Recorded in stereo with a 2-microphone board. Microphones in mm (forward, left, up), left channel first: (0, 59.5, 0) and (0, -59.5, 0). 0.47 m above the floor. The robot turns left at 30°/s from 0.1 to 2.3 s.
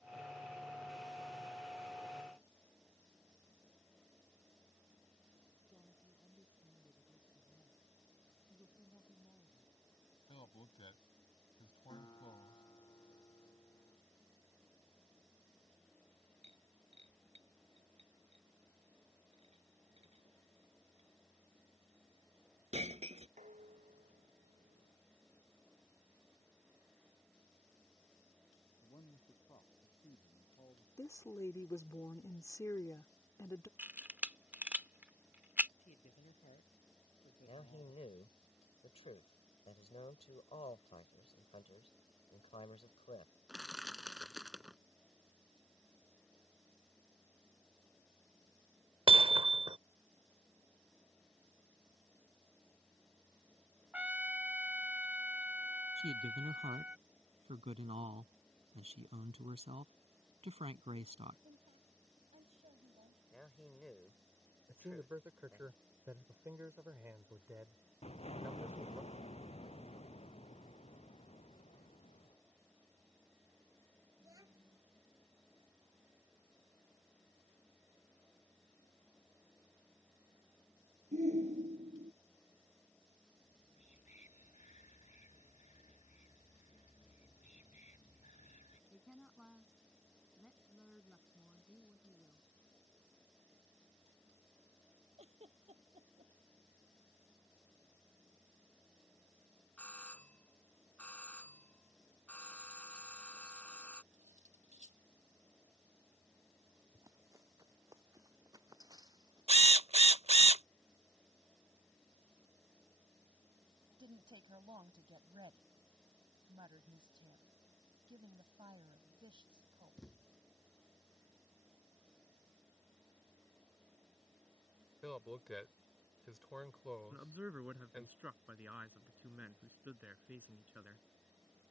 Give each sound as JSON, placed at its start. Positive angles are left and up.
{"t": 5.7, "sound": "a woman speaking", "side_deg": 10}
{"t": 10.3, "sound": "a man speaking", "side_deg": 50}
{"t": 11.9, "sound": "a guitar", "side_deg": 35}
{"t": 16.4, "sound": "breaking glass", "side_deg": -65}
{"t": 23.4, "sound": "dishes clattering", "side_deg": -85}
{"t": 28.8, "sound": "a man speaking", "side_deg": 35}
{"t": 31.0, "sound": "a woman speaking", "side_deg": 25}
{"t": 33.8, "sound": "a camera shutter", "side_deg": -15}
{"t": 35.8, "sound": "a man speaking", "side_deg": 80}
{"t": 37.5, "sound": "a man speaking", "side_deg": 60}
{"t": 43.5, "sound": "crushing", "side_deg": -5}
{"t": 49.1, "sound": "hammering", "side_deg": -50}
{"t": 53.9, "sound": "a trumpet", "side_deg": -10}
{"t": 56.0, "sound": "a man speaking", "side_deg": -55}
{"t": 61.4, "sound": "a woman speaking", "side_deg": -70}
{"t": 63.3, "sound": "a man speaking", "side_deg": 5}
{"t": 64.7, "sound": "a man speaking", "side_deg": -20}
{"t": 68.0, "sound": "an explosion", "side_deg": 60}
{"t": 74.2, "sound": "a child speaking", "side_deg": -30}
{"t": 81.1, "sound": "a shout", "side_deg": -80}
{"t": 83.4, "sound": "whispering", "side_deg": 85}
{"t": 88.9, "sound": "a woman speaking", "side_deg": 0}
{"t": 95.2, "sound": "a giggle", "side_deg": -60}
{"t": 99.8, "sound": "a doorbell", "side_deg": 10}
{"t": 104.1, "sound": "cutlery clinking", "side_deg": -80}
{"t": 106.9, "sound": "running footsteps", "side_deg": -30}
{"t": 109.5, "sound": "a drill", "side_deg": -60}
{"t": 114.0, "sound": "a woman speaking", "side_deg": -40}
{"t": 120.0, "sound": "a thud", "side_deg": 0}
{"t": 125.0, "sound": "a man speaking", "side_deg": 5}
{"t": 127.1, "sound": "a man speaking", "side_deg": -10}